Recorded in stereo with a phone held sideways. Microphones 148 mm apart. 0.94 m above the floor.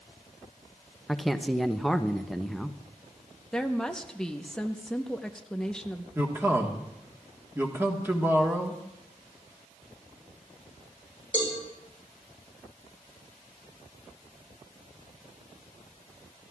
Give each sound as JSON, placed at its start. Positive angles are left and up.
{"t": 1.1, "sound": "a man speaking", "side_deg": 0, "distance_m": 0.7}
{"t": 3.5, "sound": "a woman speaking", "side_deg": 5, "distance_m": 0.9}
{"t": 6.2, "sound": "a man speaking", "side_deg": -15, "distance_m": 1.5}
{"t": 11.3, "sound": "a cowbell", "side_deg": 35, "distance_m": 6.5}